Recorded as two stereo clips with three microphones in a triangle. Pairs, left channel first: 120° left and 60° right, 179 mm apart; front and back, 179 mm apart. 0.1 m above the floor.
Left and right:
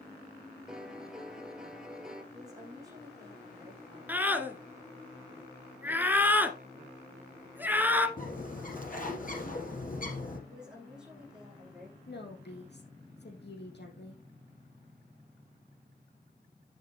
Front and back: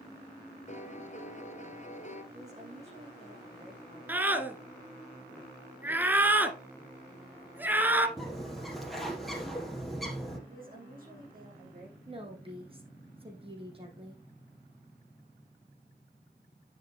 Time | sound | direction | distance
0.7 | a piano | 25° left | 1.4 m
2.3 | a woman speaking | 130° right | 6.5 m
4.1 | a scream | 120° right | 1.3 m
8.2 | a bird | 90° left | 3.5 m
10.5 | a woman speaking | 145° right | 6 m
12.1 | a woman speaking | 120° left | 4.5 m